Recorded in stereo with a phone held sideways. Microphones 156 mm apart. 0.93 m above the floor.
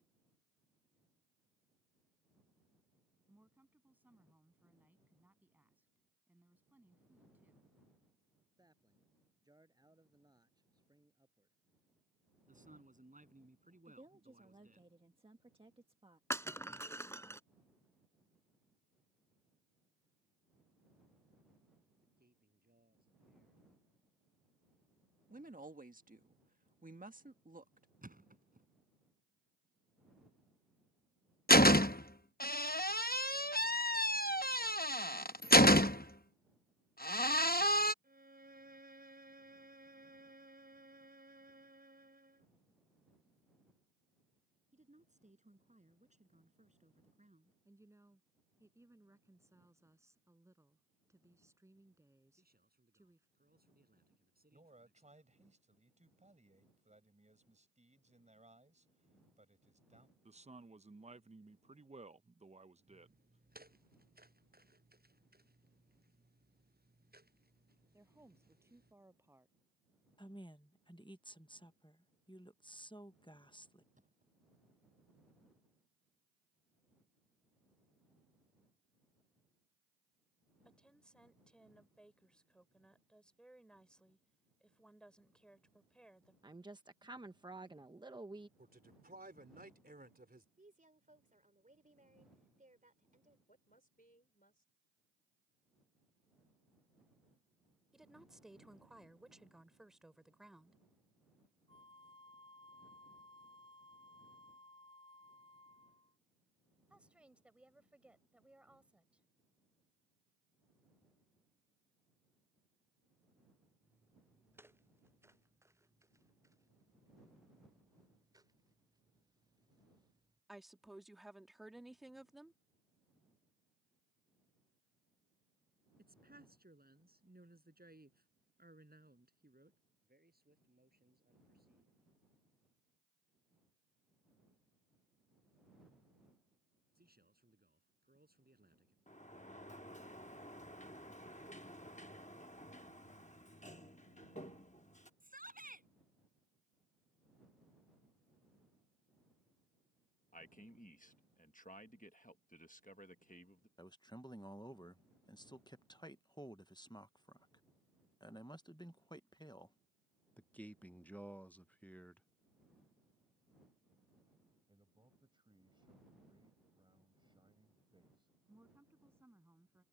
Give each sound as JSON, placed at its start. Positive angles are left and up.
{"t": 3.3, "sound": "a woman speaking", "side_deg": -10}
{"t": 8.6, "sound": "a man speaking", "side_deg": -25}
{"t": 12.5, "sound": "a man speaking", "side_deg": -55}
{"t": 13.8, "sound": "a woman speaking", "side_deg": -35}
{"t": 16.3, "sound": "breaking glass", "side_deg": 15}
{"t": 22.0, "sound": "a man speaking", "side_deg": -85}
{"t": 25.3, "sound": "a woman speaking", "side_deg": -60}
{"t": 28.0, "sound": "a thud", "side_deg": -65}
{"t": 31.5, "sound": "a door slam", "side_deg": 75}
{"t": 38.0, "sound": "a violin", "side_deg": -70}
{"t": 44.7, "sound": "a woman speaking", "side_deg": -50}
{"t": 47.6, "sound": "a woman speaking", "side_deg": -20}
{"t": 52.3, "sound": "a man speaking", "side_deg": -80}
{"t": 54.5, "sound": "a man speaking", "side_deg": -50}
{"t": 60.2, "sound": "a man speaking", "side_deg": -45}
{"t": 62.9, "sound": "footsteps", "side_deg": -75}
{"t": 67.9, "sound": "a woman speaking", "side_deg": -15}
{"t": 70.2, "sound": "a woman speaking", "side_deg": 30}
{"t": 73.9, "sound": "a thud", "side_deg": -55}
{"t": 80.7, "sound": "a woman speaking", "side_deg": 5}
{"t": 86.4, "sound": "a woman speaking", "side_deg": -30}
{"t": 88.6, "sound": "a man speaking", "side_deg": -75}
{"t": 90.6, "sound": "a woman speaking", "side_deg": -55}
{"t": 93.5, "sound": "a woman speaking", "side_deg": 65}
{"t": 97.9, "sound": "a woman speaking", "side_deg": -5}
{"t": 101.7, "sound": "a flute", "side_deg": 40}
{"t": 106.9, "sound": "a woman speaking", "side_deg": -5}
{"t": 113.8, "sound": "footsteps", "side_deg": -10}
{"t": 120.5, "sound": "a woman speaking", "side_deg": 0}
{"t": 126.0, "sound": "a woman speaking", "side_deg": -75}
{"t": 130.0, "sound": "a man speaking", "side_deg": -80}
{"t": 136.9, "sound": "a man speaking", "side_deg": -80}
{"t": 139.1, "sound": "a sliding door", "side_deg": 50}
{"t": 145.2, "sound": "a shout", "side_deg": -65}
{"t": 150.3, "sound": "a man speaking", "side_deg": 55}
{"t": 153.8, "sound": "a man speaking", "side_deg": 25}
{"t": 160.4, "sound": "a man speaking", "side_deg": 10}
{"t": 164.7, "sound": "a man speaking", "side_deg": -30}
{"t": 168.5, "sound": "a woman speaking", "side_deg": -15}